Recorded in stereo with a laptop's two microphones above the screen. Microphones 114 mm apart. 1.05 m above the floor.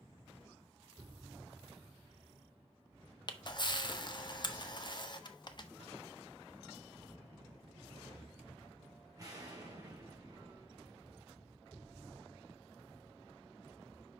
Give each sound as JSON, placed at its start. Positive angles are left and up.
{"t": 3.3, "sound": "a camera shutter", "side_deg": 40, "distance_m": 0.6}
{"t": 9.2, "sound": "an explosion", "side_deg": -35, "distance_m": 2.0}